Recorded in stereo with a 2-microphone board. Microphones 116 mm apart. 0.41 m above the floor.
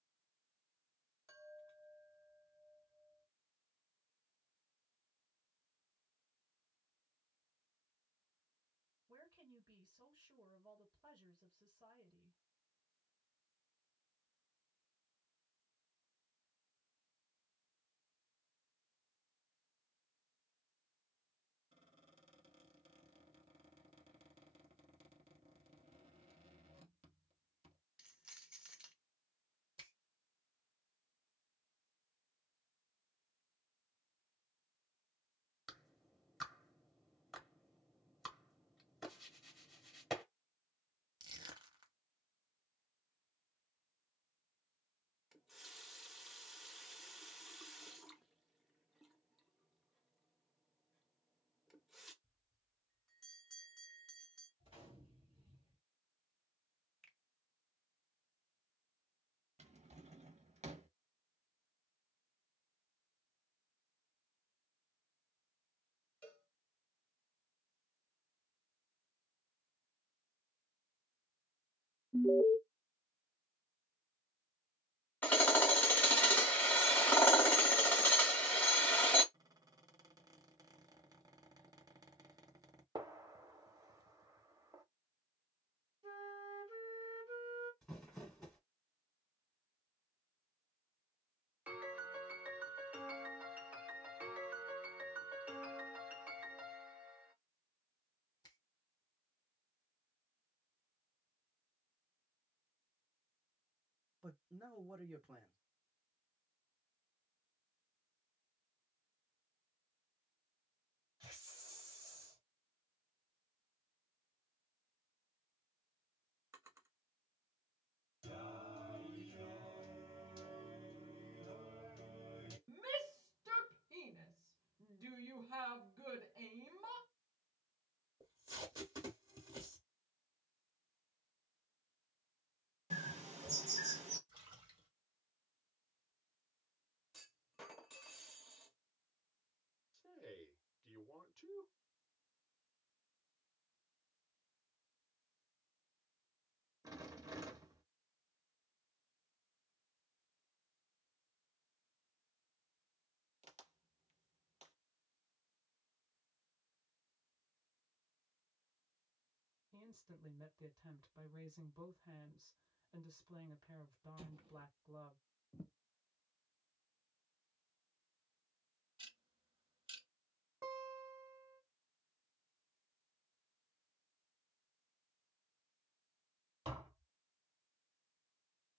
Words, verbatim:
Where can you be so sure of all the pleasures of society? But now, what are your plans? Mister Penis, do you have good aim? Say, do you want to? He instantly met the attempt by raising both hands and displaying a pair of darned black gloves.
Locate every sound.
1.3 s a chime: 25° right (ahead or behind), 1.8 m
9.1 s a woman speaking: 40° right (ahead or behind), 2.0 m
21.7 s a squeak: 65° right (ahead or behind), 0.9 m
28.0 s keys jangling: 10° right (ahead or behind), 0.5 m
29.8 s a finger snap: 45° right (ahead or behind), 1.0 m
35.7 s a clap: centre (ahead or behind), 1.2 m
41.2 s crushing: 40° right (ahead or behind), 0.6 m
45.3 s a running tap: centre (ahead or behind), 0.6 m
52.2 s a bell: 5° left (ahead or behind), 1.0 m
54.6 s a gunshot: 50° right (ahead or behind), 1.6 m
57.0 s a finger snap: 5° left (ahead or behind), 0.6 m
59.6 s a drawer: 75° right (ahead or behind), 0.6 m
66.2 s a cowbell: 15° left (ahead or behind), 0.9 m
72.1 s an alarm: 15° left (ahead or behind), 0.7 m
75.2 s hammering: 15° left (ahead or behind), 0.8 m
79.3 s a squeak: 30° right (ahead or behind), 0.6 m
83.0 s a gunshot: 35° right (ahead or behind), 0.9 m
86.0 s a flute: 45° right (ahead or behind), 1.8 m
87.8 s crumpling: 5° left (ahead or behind), 1.6 m
91.7 s a piano: 15° right (ahead or behind), 0.9 m
98.4 s a finger snap: 35° left (ahead or behind), 0.7 m
104.2 s a man speaking: 10° right (ahead or behind), 0.8 m
111.2 s a hiss: 40° right (ahead or behind), 1.5 m
116.5 s a drawer: 30° right (ahead or behind), 1.0 m
118.2 s singing: 45° right (ahead or behind), 1.7 m
122.7 s a shout: 30° right (ahead or behind), 0.9 m
128.2 s tape being pulled: 35° right (ahead or behind), 1.4 m
132.9 s a bird: 80° right, 0.8 m
134.3 s a splash: 40° right (ahead or behind), 1.9 m
137.1 s a clunk: centre (ahead or behind), 1.3 m
139.9 s a man speaking: centre (ahead or behind), 1.1 m
146.8 s a rattle: 30° right (ahead or behind), 0.6 m
153.4 s a crack: 80° right, 0.7 m
159.7 s a woman speaking: 35° right (ahead or behind), 1.8 m
164.2 s an explosion: 50° right (ahead or behind), 0.7 m
165.5 s a thud: 25° left (ahead or behind), 0.6 m
169.0 s ticking: 45° right (ahead or behind), 0.8 m
170.6 s a guitar: 20° right (ahead or behind), 1.2 m
176.7 s tapping: 55° right (ahead or behind), 1.4 m